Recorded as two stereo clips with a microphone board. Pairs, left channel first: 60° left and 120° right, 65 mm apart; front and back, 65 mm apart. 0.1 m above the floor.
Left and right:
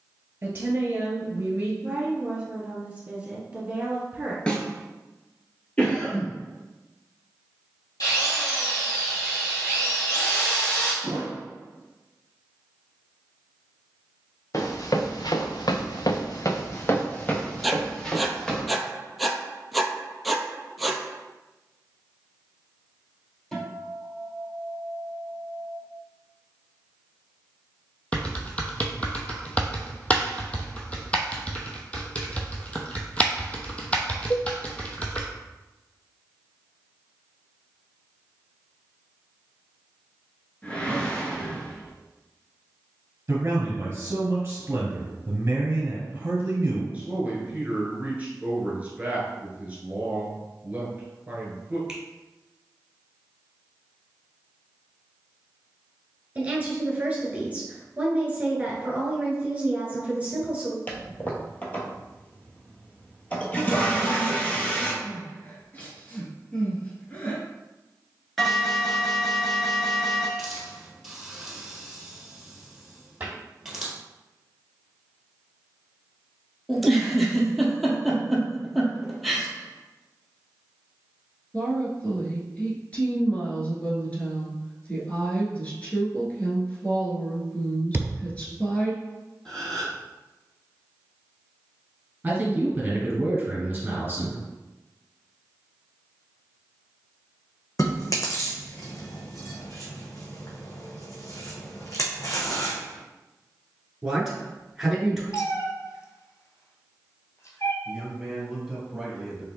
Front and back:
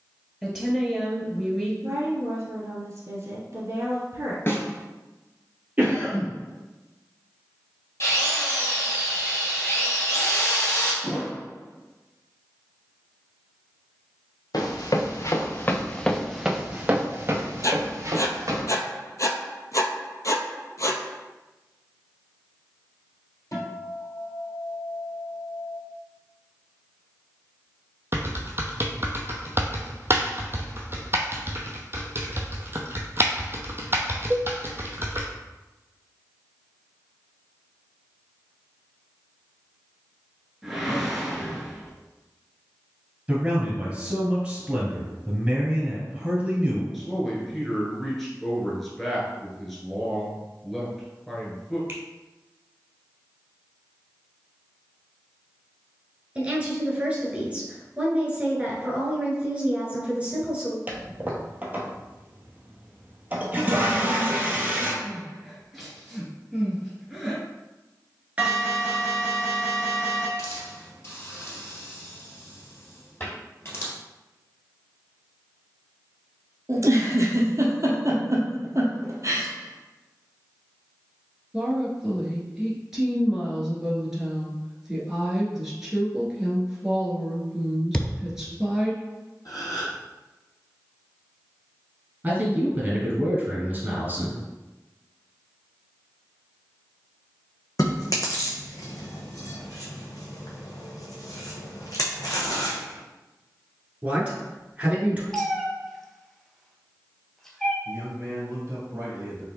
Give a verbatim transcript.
At ten a.m., oui, oui. Riding northward on this visit, the Vale of Perch. Surrounded by so much splendor, the marionette hardly knew. Slowly Peter reached over his back with his long left hind foot. In answer to the first of these, one may say that for all your enthusiasm for the simple solution, Clarafilly, eighteen miles above the town, the eye of this cheerful camp follower of Boone's had spied. I think you put in a good word for him, Miss Mallison. What? Haven't you... The young man looked up brightly at the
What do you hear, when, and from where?
0.4 s a woman speaking: 75° right, 1.4 m
1.8 s a woman speaking: straight behind, 1.7 m
4.5 s a snare drum: 5° right, 0.9 m
5.8 s a cough: 125° left, 1.7 m
8.0 s a drill: 40° left, 2 m
11.0 s a thud: 95° right, 1.0 m
14.5 s running footsteps: 20° left, 1.0 m; by 18.6 s 140° left, 1.7 m
17.6 s writing: 30° right, 0.6 m
23.5 s a guitar: 20° right, 1.9 m
28.1 s typing on a keyboard: 130° left, 0.7 m
34.3 s a cowbell: 120° left, 0.6 m
40.6 s a whoosh: 100° left, 1.2 m
43.3 s a man speaking: 115° right, 1.3 m
46.9 s a man speaking: 80° right, 1.4 m
51.9 s a finger snap: 170° left, 1.1 m
56.4 s a woman speaking: 145° right, 1.3 m
60.9 s a toilet flushing: 120° left, 1.0 m
65.0 s crying: 90° left, 1.3 m
68.4 s an alarm: 140° left, 1.1 m
70.4 s a hiss: 40° right, 1.4 m
73.2 s a cupboard door: 60° right, 1.5 m
76.7 s a giggle: 150° left, 1.1 m
81.5 s a woman speaking: 105° left, 1.3 m
87.9 s a thud: 75° right, 0.7 m
89.5 s a gasp: 20° right, 1.4 m
92.2 s a man speaking: 150° right, 1.6 m
97.8 s chewing: 25° left, 1.3 m
104.0 s a man speaking: 165° left, 1.3 m
105.3 s a cat meowing: 85° left, 0.7 m
107.8 s a man speaking: 155° left, 2.0 m